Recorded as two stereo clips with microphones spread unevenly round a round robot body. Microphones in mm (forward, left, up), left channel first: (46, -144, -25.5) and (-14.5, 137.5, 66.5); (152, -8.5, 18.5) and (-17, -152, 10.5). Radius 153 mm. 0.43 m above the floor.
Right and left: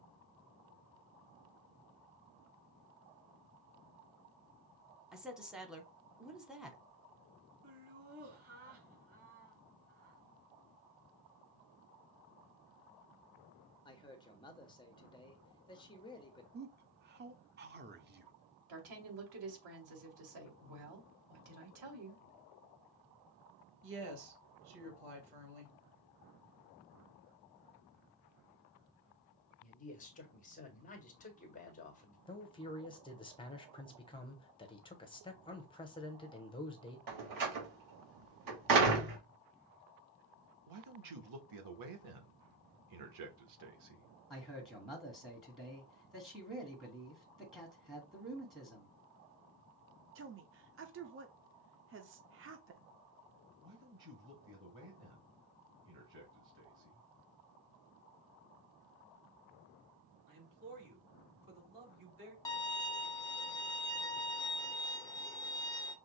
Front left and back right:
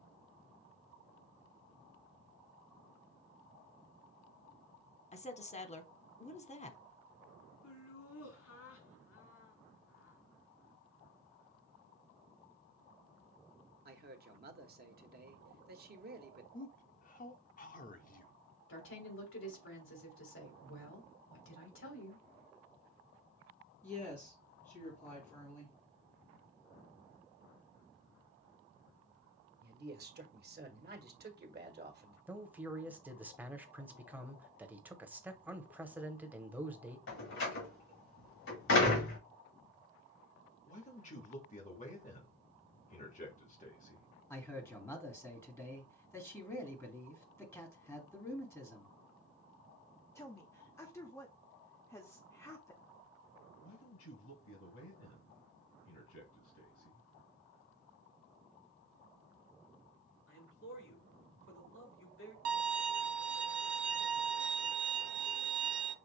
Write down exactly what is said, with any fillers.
I said to Sadler, "What is that?" I heard your mother say today that she really but... How are you? D'Artagnan looked at his friends as if to say, "Well, what did I tell you?" "Yes," she replied firmly. The idea struck me sudden, and I just took your badge off and... So furious did the Spanish prince become that he took a step unprecedented in those days. Why don't you look the other way then? Interjected Stacy. I heard your mother say today that she really believed the cat had the rheumatism. Tell me, after what has happened... Why don't you look the other way then? Interjected Stacy. I implore you, for the love you bear...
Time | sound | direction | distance
5.1 | a woman speaking | 5° right | 1.1 m
7.6 | laughter | 55° left | 4 m
13.8 | a man speaking | 125° right | 1.1 m
16.5 | a man speaking | 40° left | 0.8 m
18.7 | a woman speaking | 75° left | 2.5 m
23.8 | a woman speaking | 125° left | 2 m
29.6 | a man speaking | 115° right | 1.5 m
32.3 | a man speaking | 65° right | 1.0 m
37.1 | a door slam | 80° left | 2 m
40.7 | a man speaking | 95° left | 1.3 m
44.3 | a man speaking | 30° right | 1.4 m
50.1 | a woman speaking | 100° left | 0.7 m
53.6 | a man speaking | 45° left | 1.9 m
60.3 | a man speaking | 80° left | 4.5 m
62.5 | a violin | 150° right | 0.6 m